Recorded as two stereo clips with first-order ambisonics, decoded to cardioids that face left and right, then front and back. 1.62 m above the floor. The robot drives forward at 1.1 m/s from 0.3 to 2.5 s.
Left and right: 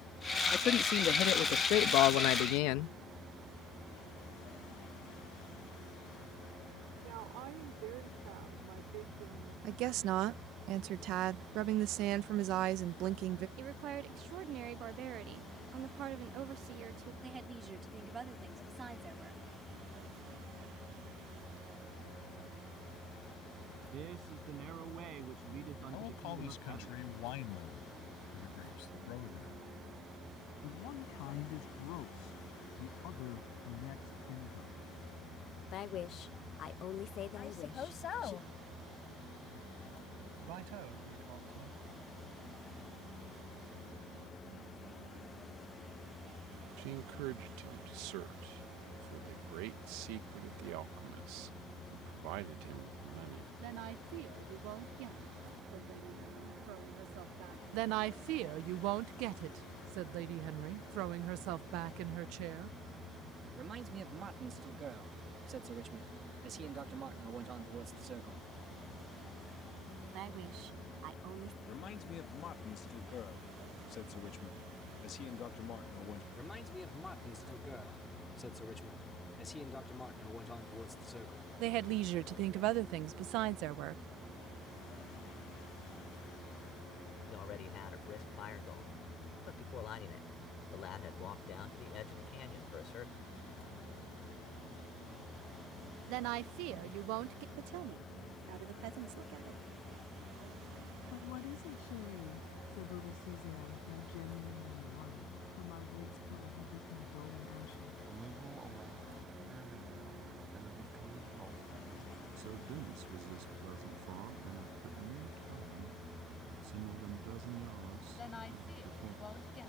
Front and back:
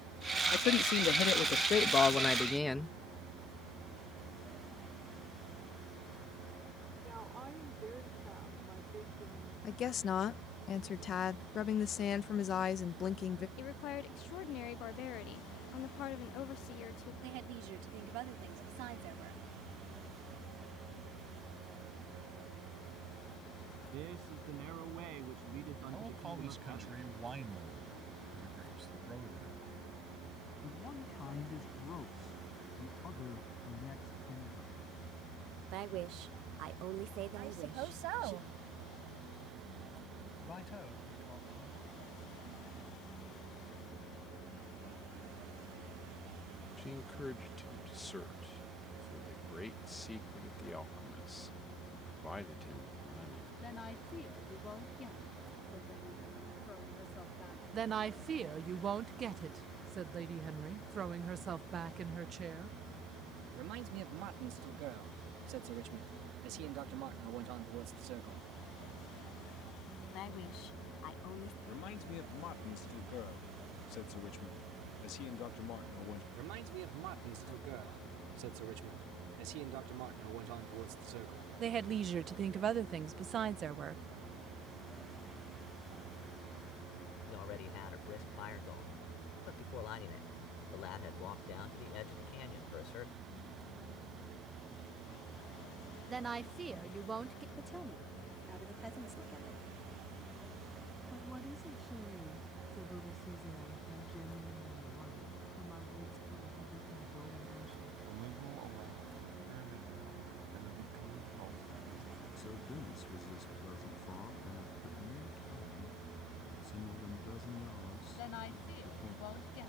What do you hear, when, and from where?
0.5 s a man speaking: 35° left; by 2.9 s 85° left
7.0 s a woman speaking: 110° right
9.6 s a woman speaking: 55° right
13.6 s a woman speaking: 40° right
17.2 s a woman speaking: 160° right
23.9 s a man speaking: 145° right
25.9 s a man speaking: 110° left
30.6 s a man speaking: 65° left
35.7 s a woman speaking: 140° left
37.4 s a woman speaking: 150° left
40.4 s a man speaking: 70° right
46.8 s a man speaking: 85° right
53.6 s a woman speaking: 70° right
57.7 s a woman speaking: 120° right
63.5 s a man speaking: 150° right
70.1 s a woman speaking: 45° right
71.7 s a man speaking: 35° left
76.3 s a man speaking: 170° left
81.6 s a woman speaking: 120° right
87.3 s a man speaking: 40° left
96.1 s a woman speaking: 110° right
97.5 s a woman speaking: 95° right
101.1 s a woman speaking: 90° left
108.0 s a man speaking: 160° right
112.4 s a man speaking: 65° right
118.2 s a woman speaking: 15° left